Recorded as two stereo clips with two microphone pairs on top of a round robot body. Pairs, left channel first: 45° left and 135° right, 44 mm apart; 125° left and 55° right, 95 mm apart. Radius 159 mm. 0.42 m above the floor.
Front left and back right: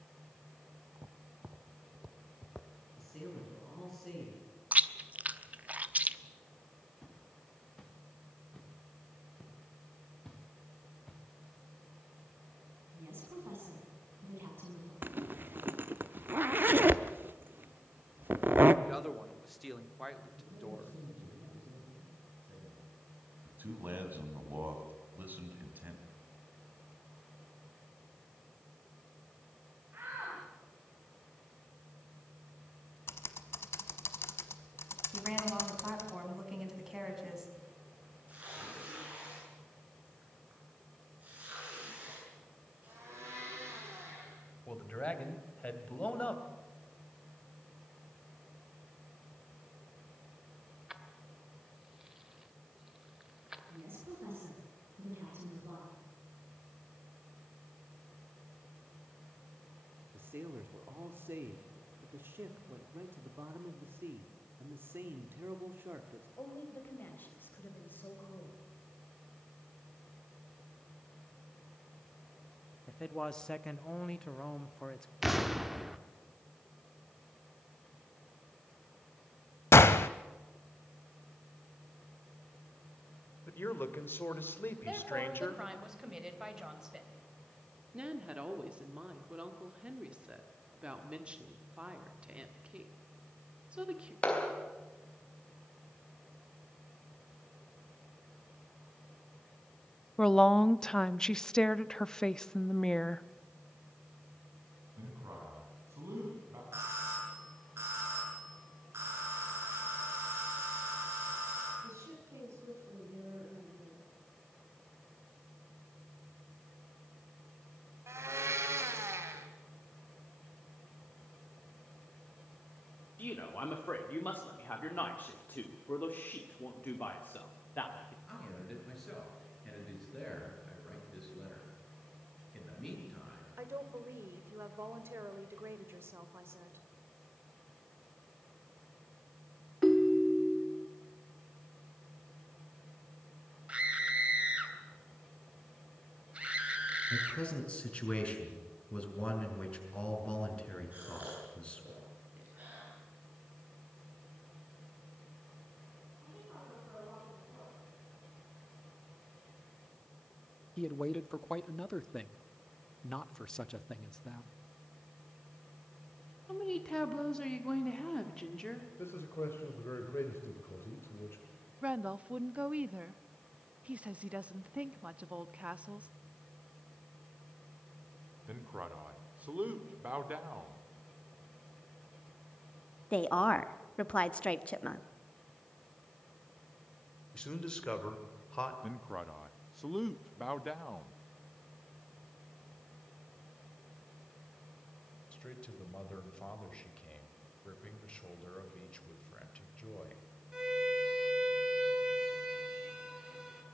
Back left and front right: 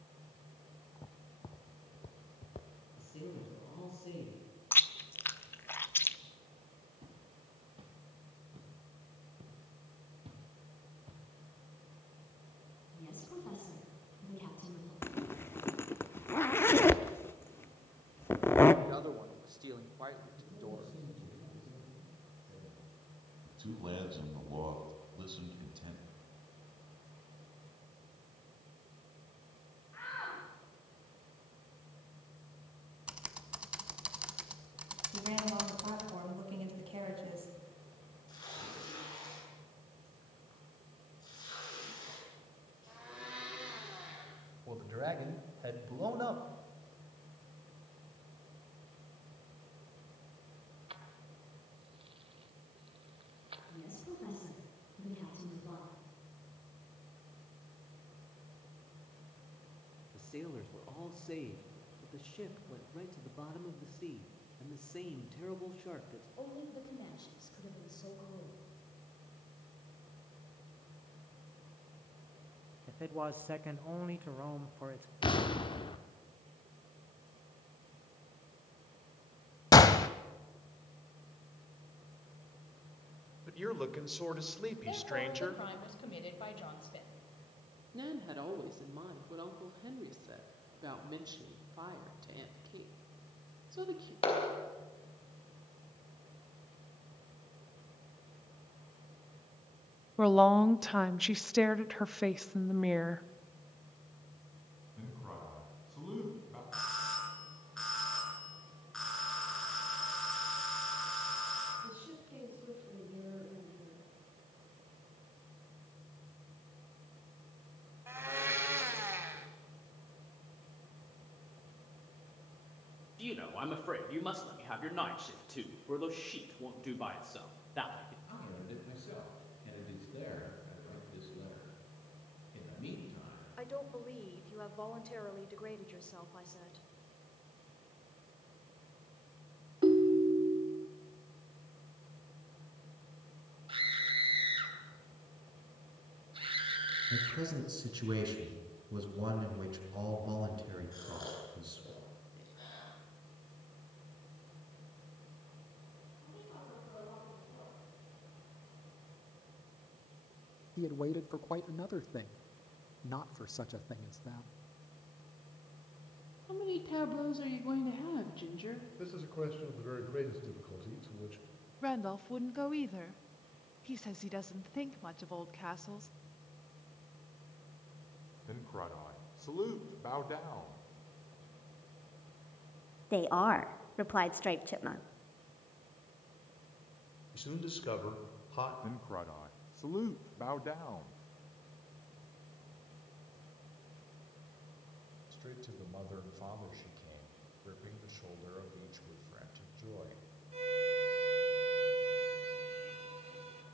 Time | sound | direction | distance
0.9 | footsteps | 170° right | 1.0 m
3.0 | a man speaking | 130° left | 9 m
4.7 | chewing | 175° right | 1.2 m
7.0 | footsteps | 30° right | 5.5 m
12.9 | a woman speaking | 165° right | 7.5 m
15.0 | a zipper | 170° right | 0.9 m
18.8 | a man speaking | 35° right | 1.9 m
20.4 | a man speaking | 100° right | 6.5 m
23.4 | a man speaking | 85° right | 3.5 m
29.9 | a shout | 170° right | 5 m
33.1 | typing on a keyboard | 25° left | 0.9 m
35.1 | a woman speaking | 50° right | 5 m
38.3 | tearing paper | 170° left | 9 m
42.9 | a blender | 135° right | 5 m
44.7 | a man speaking | 10° right | 2.5 m
50.9 | keys jangling | 55° right | 1.7 m
53.7 | a woman speaking | 165° right | 8.5 m
60.1 | a man speaking | 150° right | 1.7 m
66.4 | a woman speaking | 80° left | 3.5 m
72.9 | a man speaking | 5° right | 1.0 m
75.2 | an explosion | 140° left | 1.4 m
79.7 | a gunshot | 75° left | 0.6 m
83.5 | a man speaking | 30° left | 2 m
84.8 | a woman speaking | 150° left | 3 m
87.9 | a woman speaking | 70° right | 1.9 m
94.2 | a clap | 105° left | 4 m
100.2 | a woman speaking | 20° left | 0.8 m
105.0 | a man speaking | 145° right | 5 m
106.7 | a doorbell | 150° right | 9.5 m
111.8 | a woman speaking | 125° right | 7.5 m
118.1 | a blender | 120° right | 1.6 m
123.2 | a man speaking | 35° left | 2 m
128.2 | a man speaking | 130° left | 8.5 m
133.6 | a woman speaking | 155° right | 2 m
139.8 | a ringtone | 35° right | 1.0 m
143.7 | a scream | 70° right | 3.5 m
147.1 | a man speaking | 15° right | 5.5 m
150.9 | a gasp | 175° left | 9 m
156.2 | a woman speaking | 155° left | 8 m
160.8 | a man speaking | 100° left | 0.8 m
166.5 | a woman speaking | 115° left | 1.7 m
169.0 | a man speaking | 45° left | 2 m
171.8 | a woman speaking | 150° right | 0.8 m
178.5 | a man speaking | 175° left | 1.9 m
183.1 | a woman speaking | 60° left | 1.2 m
187.3 | a man speaking | 110° left | 2.5 m
188.8 | a man speaking | 115° left | 0.8 m
195.3 | a man speaking | 15° right | 3.5 m
200.5 | a violin | 55° right | 2 m